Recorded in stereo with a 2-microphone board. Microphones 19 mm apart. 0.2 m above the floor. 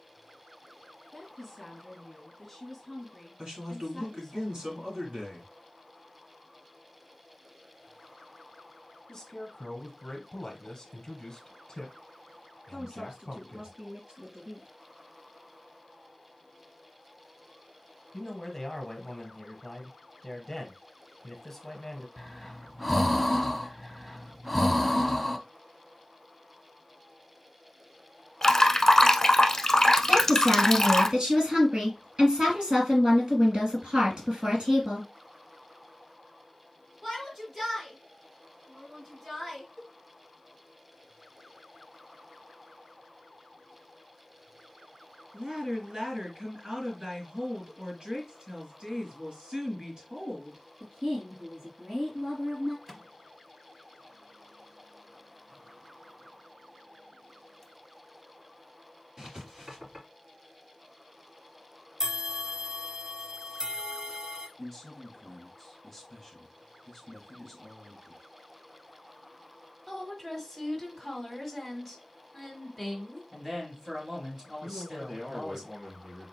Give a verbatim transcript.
Then Cassandra knew that she was hungry. I shall have to look again some other day. The Scarecrow, with great politeness, introduced Tip and Some Jack Pumpkin. Must be mixed with the wheat. You know where they are, White Woman, he replied. They are dead. And if this white man would... Then Cassandra knew that she was hungry and sat herself in one of the windows apart before a table. Why won't you die? Why won't you die? Ladder, ladder, come out of thy hold, or Drakestail's days will soon be told. The king, who was a great lover of nothing. In southern climates, especially, this method is all open. Oh, dress suit and collars and... and things. And then, for a moment, all was still. They are, White Woman,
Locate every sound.
1.1 s a woman speaking: centre (ahead or behind), 2.5 m
3.4 s a man speaking: 45° right (ahead or behind), 2 m
9.1 s a man speaking: 20° left (ahead or behind), 1.0 m
12.7 s a woman speaking: 60° right (ahead or behind), 3.5 m
18.1 s a man speaking: 20° left (ahead or behind), 1.0 m
22.2 s breathing: 5° right (ahead or behind), 0.6 m
28.4 s dripping: 25° left (ahead or behind), 0.7 m
30.1 s a woman speaking: 60° right (ahead or behind), 3.5 m
37.0 s a shout: 25° right (ahead or behind), 1.9 m
39.8 s a cowbell: 5° left (ahead or behind), 1.5 m
45.3 s a woman speaking: 50° right (ahead or behind), 3 m
50.8 s a woman speaking: 40° right (ahead or behind), 3.5 m
52.9 s a microwave: 10° right (ahead or behind), 0.8 m
59.2 s writing: 45° right (ahead or behind), 4 m
62.0 s a bell: 35° right (ahead or behind), 0.6 m
64.6 s a man speaking: centre (ahead or behind), 2.5 m
69.9 s a woman speaking: 10° right (ahead or behind), 1.5 m
73.3 s a man speaking: 30° right (ahead or behind), 3 m
74.6 s a man speaking: 55° right (ahead or behind), 2.5 m